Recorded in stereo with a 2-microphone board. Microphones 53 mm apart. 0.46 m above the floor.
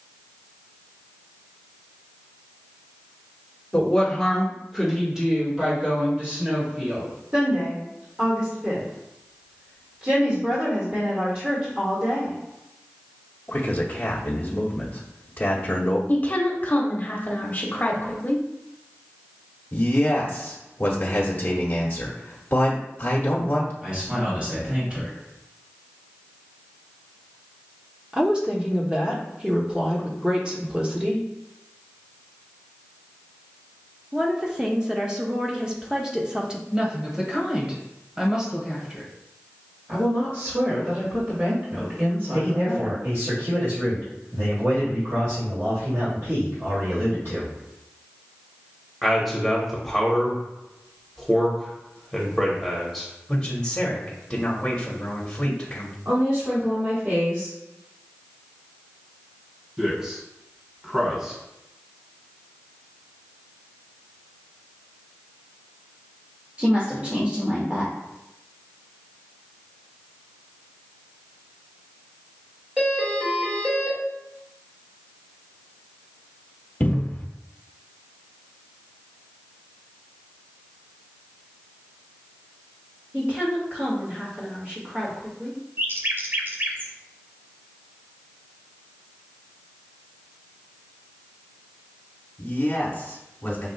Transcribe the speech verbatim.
But what harm could he do by going to Snowfield? Quick as a cat in his movements, Tad turned over. "He cannot come in half an hour," she cried quickly. "Yes," was the hesitating answer, "but I don't want..." I smiled as I thanked her. "I was thinking of that," he replied with great simplicity. One of the things that our sorority has pledged itself to... Nothing of the kind. I must look after it. I will not swear that I put the banknote inside. Taking therefore a circuitous route, they avoided recrossing the lofty mountain peak already alluded to. Add to that the powder, pork, and bread bags. But Genseric did not wait for the rowing fleet to come. "Only a sprinkle on my face." Six. Christ. She must have changed him like that. "He cannot come in half an hour," she cried quickly. "Yes," was the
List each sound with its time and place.
3.7 s a woman speaking: 15° left (ahead or behind), 1.2 m; by 7.1 s 35° right (ahead or behind), 2.5 m
7.3 s a woman speaking: 40° right (ahead or behind), 1.6 m
13.5 s a man speaking: 20° left (ahead or behind), 0.9 m
16.1 s a woman speaking: 35° left (ahead or behind), 0.9 m
19.7 s a man speaking: 35° left (ahead or behind), 0.9 m
23.8 s a man speaking: 25° right (ahead or behind), 1.9 m
28.1 s a woman speaking: 20° right (ahead or behind), 0.9 m
34.1 s a woman speaking: 20° right (ahead or behind), 0.7 m
36.7 s a woman speaking: 25° right (ahead or behind), 1.1 m
39.9 s a woman speaking: 55° right (ahead or behind), 2 m
42.3 s a man speaking: 60° right (ahead or behind), 2 m
49.0 s a man speaking: centre (ahead or behind), 0.9 m
53.3 s a man speaking: 10° left (ahead or behind), 0.9 m
56.0 s a woman speaking: 55° right (ahead or behind), 2.5 m
59.8 s a man speaking: 25° right (ahead or behind), 1.3 m
66.6 s a woman speaking: 30° right (ahead or behind), 1.0 m
72.8 s a doorbell: 15° right (ahead or behind), 2.0 m
76.8 s a cupboard door: 25° left (ahead or behind), 0.7 m
83.1 s a woman speaking: 35° right (ahead or behind), 1.5 m
85.8 s a bird: 45° right (ahead or behind), 0.6 m
92.4 s a man speaking: 30° left (ahead or behind), 1.5 m